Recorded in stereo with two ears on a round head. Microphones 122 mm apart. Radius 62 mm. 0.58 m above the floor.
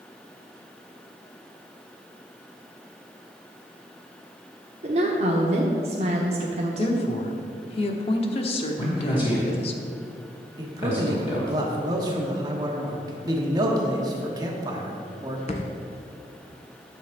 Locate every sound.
4.8 s a woman speaking: 45° right (ahead or behind), 1.0 m
6.8 s a woman speaking: 45° left (ahead or behind), 1.0 m
8.8 s a man speaking: 40° left (ahead or behind), 1.8 m
10.6 s a man speaking: 30° right (ahead or behind), 1.2 m
15.5 s a thud: 50° left (ahead or behind), 1.0 m